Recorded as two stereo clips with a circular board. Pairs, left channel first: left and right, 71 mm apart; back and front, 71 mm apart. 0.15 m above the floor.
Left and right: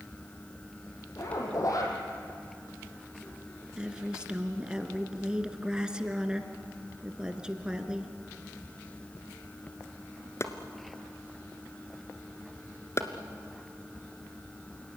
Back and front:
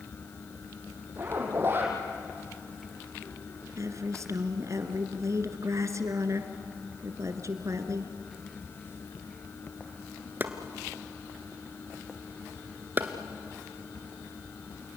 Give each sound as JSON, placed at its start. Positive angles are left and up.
{"t": 1.2, "sound": "a zipper", "azimuth_deg": 55, "distance_m": 4.5}
{"t": 3.8, "sound": "a woman speaking", "azimuth_deg": -15, "distance_m": 1.9}
{"t": 10.4, "sound": "chopping", "azimuth_deg": 55, "distance_m": 1.5}